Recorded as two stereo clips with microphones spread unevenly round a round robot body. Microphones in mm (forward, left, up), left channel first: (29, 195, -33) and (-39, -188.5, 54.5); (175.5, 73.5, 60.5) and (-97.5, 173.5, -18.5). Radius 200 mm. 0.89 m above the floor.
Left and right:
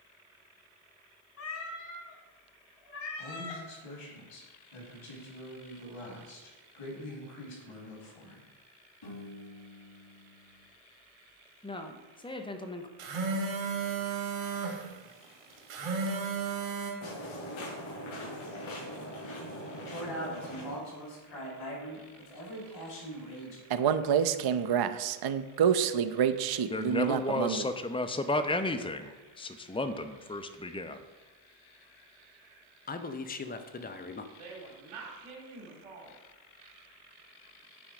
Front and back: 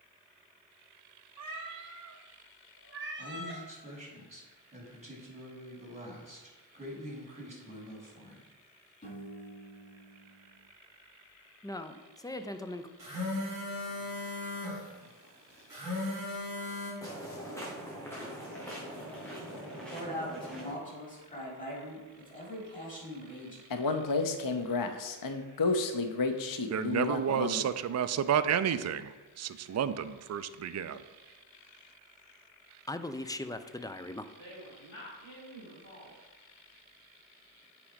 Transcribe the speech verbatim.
All these expressions, and particularly the last, greatly increased my love for him. No, say a gentleman. Poured out a tumultuous cry vibrant with every passion and rage. At one place came grass, and ghostly great sheep. There never was such a mess about anything since London first began. I believe she left the diary, Mom. They were not in uniform.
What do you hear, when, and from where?
1.4 s a cat meowing: 140° left, 1.5 m; by 3.6 s 100° left, 2.5 m
3.2 s a man speaking: 95° left, 4.5 m
9.0 s a piano: 45° left, 5 m
11.6 s a woman speaking: 80° left, 0.7 m
13.0 s a phone buzzing: 115° right, 2.5 m
17.0 s footsteps: 55° left, 4 m; by 20.8 s 65° left, 6 m
19.8 s a man speaking: 45° left, 5 m
23.7 s a man speaking: 60° right, 0.6 m
26.7 s a man speaking: 150° left, 0.5 m
32.9 s a man speaking: 75° left, 0.6 m
34.4 s a woman speaking: 85° right, 3 m